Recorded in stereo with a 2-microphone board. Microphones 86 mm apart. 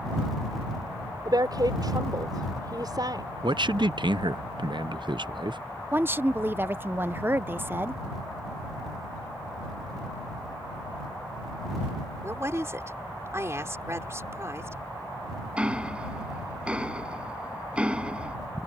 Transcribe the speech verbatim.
The barricade trembled. He sang. What should detain her? Demanded his wife. One shouldn't believe everything one heard, they said. Well, what is it? I asked, rather surprised.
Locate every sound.
1.2 s a woman speaking: 55° right (ahead or behind)
3.4 s a man speaking: 70° right (ahead or behind)
5.9 s a woman speaking: 25° right (ahead or behind)
12.2 s a woman speaking: 35° right (ahead or behind)
15.6 s ticking: 15° right (ahead or behind)